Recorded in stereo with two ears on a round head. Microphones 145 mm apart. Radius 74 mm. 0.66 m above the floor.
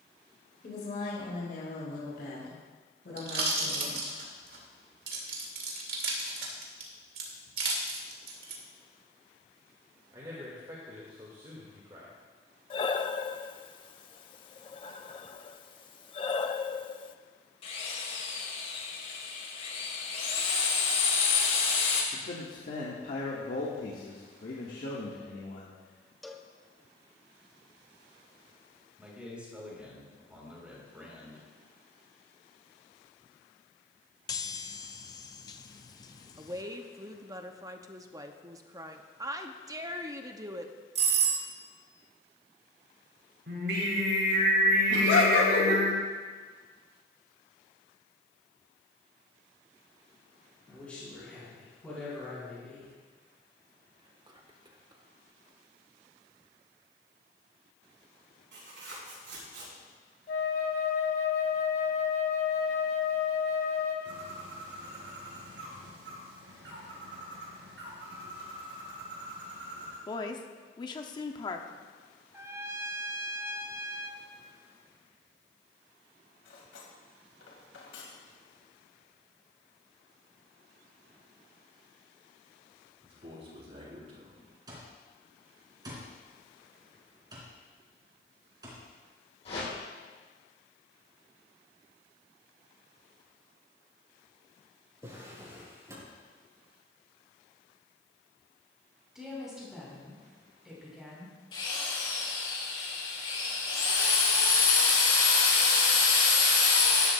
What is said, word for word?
He was lying in a narrow little bed with a hard pillow. I never expected it so soon, he cried. He couldn't spend pirate gold pieces or even show them to anyone. My gaze fell again upon the red brand. A wave flew the butterfly to his wife, who was crying, "I dare you to do it!" I wish you were happy, whatever I may be. Boys, we shall soon part. His voice was angered to him. Dear Mister Benton, it began.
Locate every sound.
0.6 s a woman speaking: 45° left (ahead or behind), 3 m; by 4.0 s 75° left (ahead or behind), 5.5 m
3.2 s a pop: 70° right (ahead or behind), 2.5 m
10.1 s a man speaking: 25° right (ahead or behind), 2.5 m
12.7 s breathing: 30° left (ahead or behind), 0.6 m
17.6 s a drill: 35° left (ahead or behind), 2 m
22.1 s a man speaking: 50° left (ahead or behind), 1.9 m
26.2 s a cowbell: centre (ahead or behind), 0.9 m
29.0 s a man speaking: 5° right (ahead or behind), 4.5 m
34.3 s a chime: 25° left (ahead or behind), 0.7 m
36.4 s a woman speaking: 20° right (ahead or behind), 0.9 m
41.0 s a doorbell: 40° right (ahead or behind), 1.6 m
43.5 s singing: 65° right (ahead or behind), 4 m
44.9 s laughter: 80° left, 3.5 m
50.7 s a man speaking: 10° left (ahead or behind), 5 m
54.0 s whispering: 30° right (ahead or behind), 1.8 m
58.5 s tearing paper: 85° right, 4.5 m
60.3 s a flute: 55° left (ahead or behind), 1.8 m
64.0 s a bird: 85° right, 3.5 m
70.1 s a woman speaking: 25° left (ahead or behind), 0.9 m
72.3 s a trumpet: 15° right (ahead or behind), 0.8 m
76.5 s cutlery clinking: 80° left, 2.5 m
83.0 s a man speaking: 35° right (ahead or behind), 4.5 m
84.7 s an alarm clock: 25° right (ahead or behind), 3.5 m
89.5 s a whoosh: 40° left (ahead or behind), 4.5 m
95.0 s a drawer: 20° right (ahead or behind), 5 m
99.2 s a woman speaking: 5° right (ahead or behind), 5.5 m
101.5 s a drill: 25° left (ahead or behind), 6 m